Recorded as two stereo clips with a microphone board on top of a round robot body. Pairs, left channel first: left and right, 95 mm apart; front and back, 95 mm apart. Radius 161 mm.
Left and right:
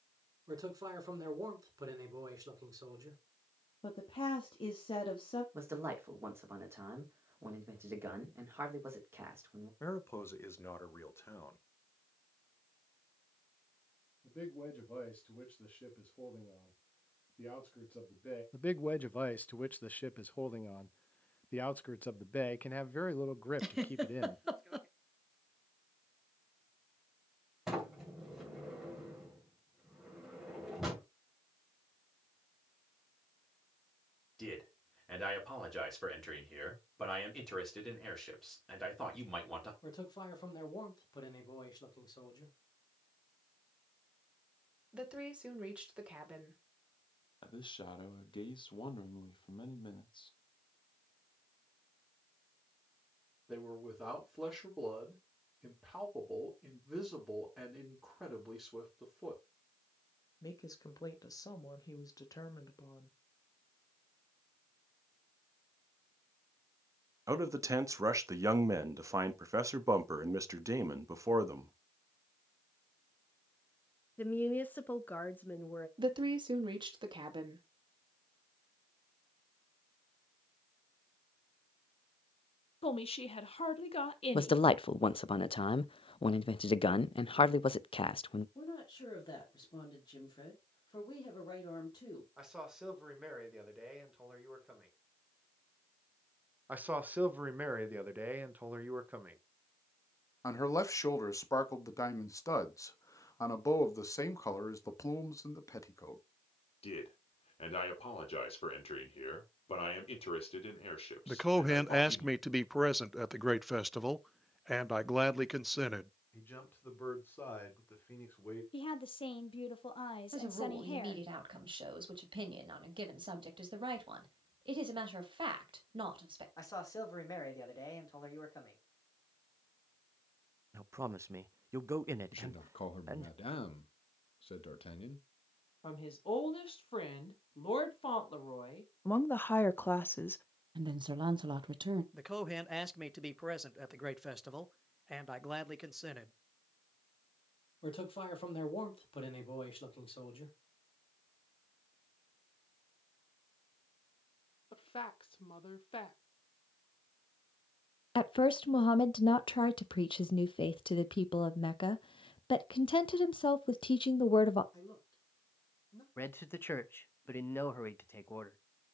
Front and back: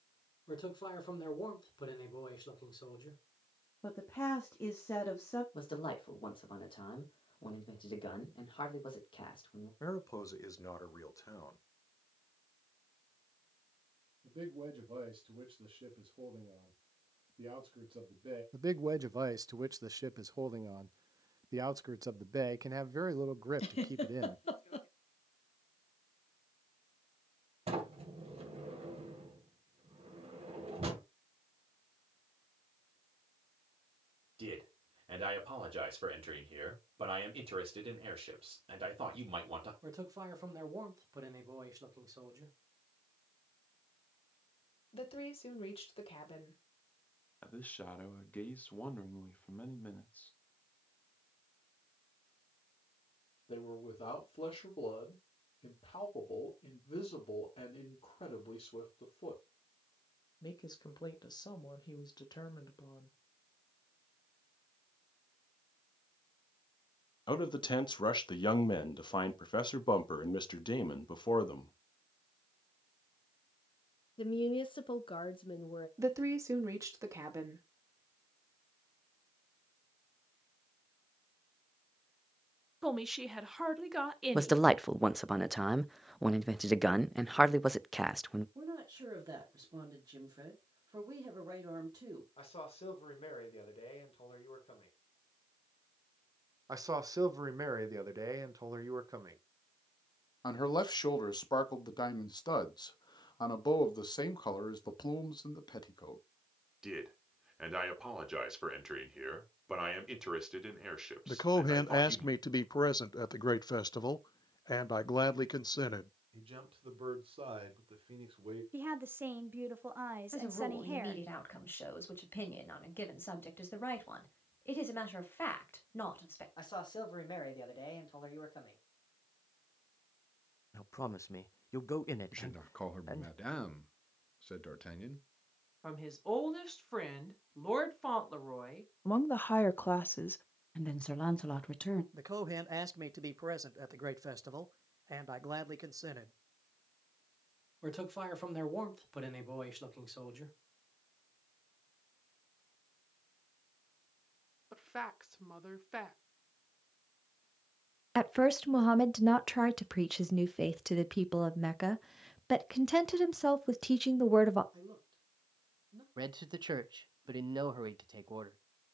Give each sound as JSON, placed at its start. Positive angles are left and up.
{"t": 0.5, "sound": "a man speaking", "azimuth_deg": -35, "distance_m": 3.5}
{"t": 3.8, "sound": "a woman speaking", "azimuth_deg": 60, "distance_m": 1.5}
{"t": 5.5, "sound": "a man speaking", "azimuth_deg": -25, "distance_m": 2.5}
{"t": 9.8, "sound": "a man speaking", "azimuth_deg": 35, "distance_m": 1.3}
{"t": 14.2, "sound": "a man speaking", "azimuth_deg": 165, "distance_m": 2.0}
{"t": 18.5, "sound": "a man speaking", "azimuth_deg": 155, "distance_m": 0.6}
{"t": 23.6, "sound": "a giggle", "azimuth_deg": -5, "distance_m": 0.6}
{"t": 27.7, "sound": "a sliding door", "azimuth_deg": -175, "distance_m": 3.0}
{"t": 34.4, "sound": "a man speaking", "azimuth_deg": 175, "distance_m": 3.0}
{"t": 39.8, "sound": "a man speaking", "azimuth_deg": 130, "distance_m": 2.0}
{"t": 44.9, "sound": "a woman speaking", "azimuth_deg": -10, "distance_m": 3.0}
{"t": 47.4, "sound": "a man speaking", "azimuth_deg": 70, "distance_m": 1.8}
{"t": 53.5, "sound": "a man speaking", "azimuth_deg": 0, "distance_m": 3.5}
{"t": 60.4, "sound": "a woman speaking", "azimuth_deg": 40, "distance_m": 1.3}
{"t": 67.3, "sound": "a man speaking", "azimuth_deg": -35, "distance_m": 1.0}
{"t": 74.2, "sound": "a woman speaking", "azimuth_deg": 20, "distance_m": 0.8}
{"t": 76.0, "sound": "a woman speaking", "azimuth_deg": -125, "distance_m": 1.7}
{"t": 82.8, "sound": "a woman speaking", "azimuth_deg": 95, "distance_m": 1.2}
{"t": 84.3, "sound": "a man speaking", "azimuth_deg": 90, "distance_m": 0.6}
{"t": 88.5, "sound": "a woman speaking", "azimuth_deg": 135, "distance_m": 2.5}
{"t": 92.4, "sound": "a man speaking", "azimuth_deg": -5, "distance_m": 3.0}
{"t": 96.7, "sound": "a man speaking", "azimuth_deg": -155, "distance_m": 1.3}
{"t": 100.4, "sound": "a man speaking", "azimuth_deg": 35, "distance_m": 1.3}
{"t": 106.8, "sound": "a man speaking", "azimuth_deg": 95, "distance_m": 2.5}
{"t": 111.3, "sound": "a man speaking", "azimuth_deg": 0, "distance_m": 0.6}
{"t": 116.3, "sound": "a man speaking", "azimuth_deg": 160, "distance_m": 2.5}
{"t": 118.7, "sound": "a woman speaking", "azimuth_deg": 115, "distance_m": 1.3}
{"t": 120.3, "sound": "a woman speaking", "azimuth_deg": -65, "distance_m": 2.5}
{"t": 126.6, "sound": "a man speaking", "azimuth_deg": 35, "distance_m": 3.0}
{"t": 130.7, "sound": "a man speaking", "azimuth_deg": -40, "distance_m": 0.6}
{"t": 132.3, "sound": "a man speaking", "azimuth_deg": 80, "distance_m": 0.9}
{"t": 135.8, "sound": "a woman speaking", "azimuth_deg": 85, "distance_m": 2.0}
{"t": 139.1, "sound": "a woman speaking", "azimuth_deg": 45, "distance_m": 0.8}
{"t": 140.8, "sound": "a woman speaking", "azimuth_deg": -75, "distance_m": 1.1}
{"t": 142.1, "sound": "a man speaking", "azimuth_deg": -175, "distance_m": 0.9}
{"t": 147.8, "sound": "a man speaking", "azimuth_deg": 90, "distance_m": 2.5}
{"t": 154.7, "sound": "a woman speaking", "azimuth_deg": 95, "distance_m": 1.3}
{"t": 158.2, "sound": "a woman speaking", "azimuth_deg": 90, "distance_m": 0.6}
{"t": 164.7, "sound": "a man speaking", "azimuth_deg": 145, "distance_m": 3.5}
{"t": 166.2, "sound": "a man speaking", "azimuth_deg": 155, "distance_m": 0.8}